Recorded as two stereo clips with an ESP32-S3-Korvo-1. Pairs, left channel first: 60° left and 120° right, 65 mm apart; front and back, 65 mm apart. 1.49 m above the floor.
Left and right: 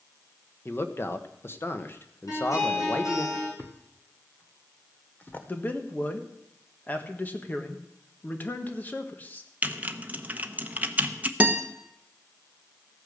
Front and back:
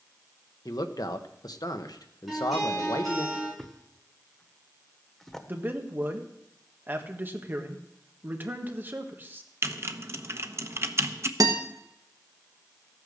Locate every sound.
0.7 s a man speaking: 5° left, 1.1 m
2.3 s a guitar: 90° left, 7 m
3.6 s a thud: 80° left, 1.3 m
5.5 s a man speaking: 120° left, 1.5 m
9.6 s typing on a keyboard: 175° right, 0.9 m
11.4 s a guitar: 175° left, 1.3 m